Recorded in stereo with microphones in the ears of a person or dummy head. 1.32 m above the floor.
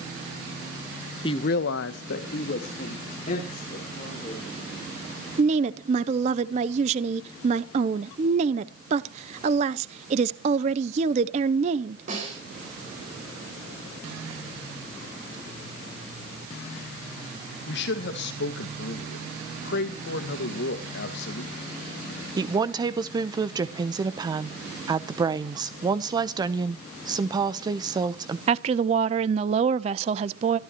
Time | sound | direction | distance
1.2 | a woman speaking | 30° left (ahead or behind) | 0.9 m
5.4 | a woman speaking | 35° right (ahead or behind) | 0.6 m
12.1 | a snare drum | 45° right (ahead or behind) | 5.5 m
17.7 | a man speaking | 60° left (ahead or behind) | 1.8 m
22.4 | a woman speaking | 25° right (ahead or behind) | 0.8 m
28.5 | a woman speaking | 35° right (ahead or behind) | 0.8 m